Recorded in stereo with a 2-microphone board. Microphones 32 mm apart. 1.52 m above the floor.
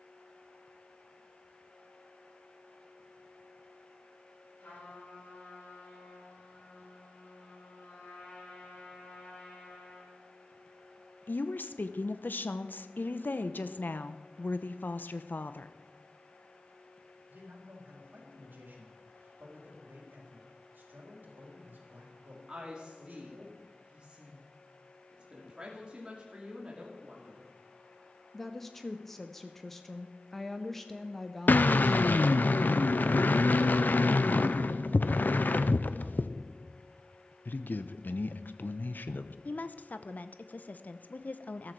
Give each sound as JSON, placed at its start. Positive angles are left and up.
{"t": 4.6, "sound": "a trumpet", "side_deg": 60, "distance_m": 7.5}
{"t": 11.3, "sound": "a woman speaking", "side_deg": 65, "distance_m": 0.8}
{"t": 17.3, "sound": "a man speaking", "side_deg": -85, "distance_m": 4.0}
{"t": 22.5, "sound": "a woman speaking", "side_deg": -25, "distance_m": 2.5}
{"t": 28.3, "sound": "a woman speaking", "side_deg": 5, "distance_m": 0.8}
{"t": 31.5, "sound": "a drill", "side_deg": 70, "distance_m": 0.7}
{"t": 37.5, "sound": "a man speaking", "side_deg": 65, "distance_m": 0.8}
{"t": 39.5, "sound": "a woman speaking", "side_deg": 55, "distance_m": 0.8}